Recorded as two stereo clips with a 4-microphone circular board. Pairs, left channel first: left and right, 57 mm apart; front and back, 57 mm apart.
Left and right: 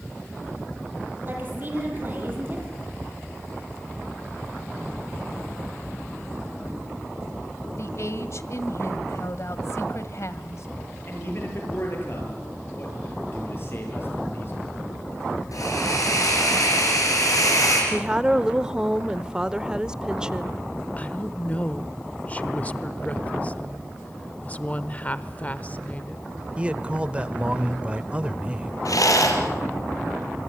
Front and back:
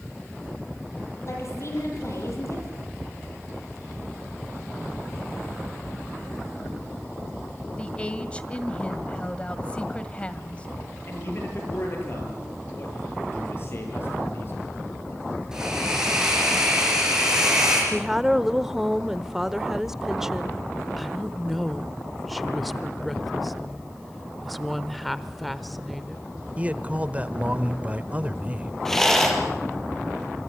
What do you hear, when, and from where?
1.2 s a woman speaking: 35° right, 10 m
7.8 s a woman speaking: 65° left, 1.7 m
11.1 s a man speaking: 45° left, 8.5 m
15.5 s a hiss: 100° left, 8.5 m
17.9 s a woman speaking: 120° right, 0.8 m
21.0 s a woman speaking: 90° left, 0.8 m
26.6 s a man speaking: 140° right, 1.0 m
28.9 s a rattle: 80° left, 3.5 m